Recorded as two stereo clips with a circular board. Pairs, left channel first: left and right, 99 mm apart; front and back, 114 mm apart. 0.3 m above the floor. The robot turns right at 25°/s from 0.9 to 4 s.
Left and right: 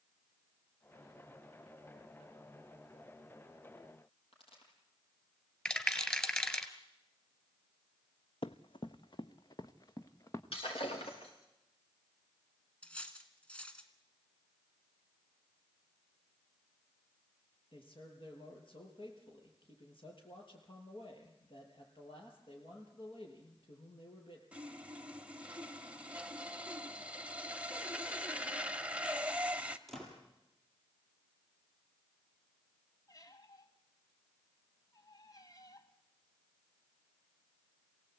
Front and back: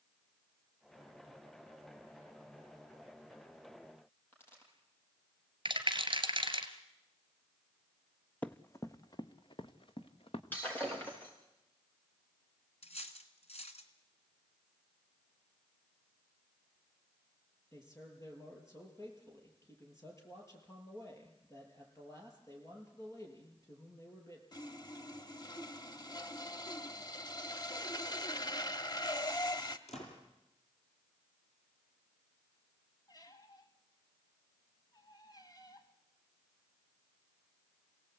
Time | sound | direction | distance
4.3 | a pop | 70° left | 6 m
5.7 | a rattle | 165° left | 2.0 m
8.4 | running footsteps | 75° left | 0.8 m
10.5 | breaking glass | 75° left | 6 m
12.8 | cutlery clinking | 10° left | 1.7 m
17.7 | a man speaking | 60° left | 5.5 m
24.5 | sawing | 20° right | 1.0 m
29.9 | a door slam | straight ahead | 6 m
33.1 | a squeak | 45° left | 1.6 m